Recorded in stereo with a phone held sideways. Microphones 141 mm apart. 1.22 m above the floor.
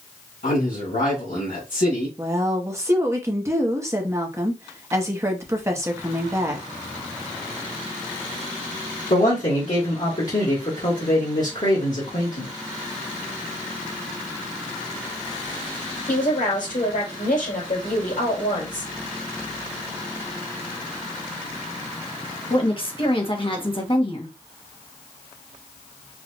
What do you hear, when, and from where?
0.4 s a man speaking: 80° left, 2.5 m
2.2 s a woman speaking: 20° right (ahead or behind), 1.0 m
9.1 s a man speaking: 65° left (ahead or behind), 1.9 m
16.1 s a woman speaking: 75° left (ahead or behind), 3 m
22.5 s a woman speaking: 40° left (ahead or behind), 1.0 m